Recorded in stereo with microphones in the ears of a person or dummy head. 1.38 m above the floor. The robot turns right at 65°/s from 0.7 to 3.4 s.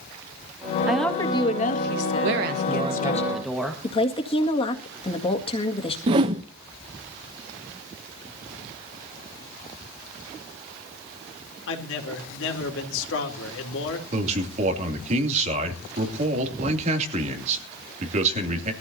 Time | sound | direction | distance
0.9 | a woman speaking | 5° right | 1.8 m
2.2 | a woman speaking | 75° right | 1.4 m
3.8 | a woman speaking | 30° left (ahead or behind) | 1.9 m
6.1 | a whoosh | 30° right (ahead or behind) | 0.7 m
11.7 | a man speaking | 75° left (ahead or behind) | 3 m
14.1 | a man speaking | 45° right (ahead or behind) | 2.5 m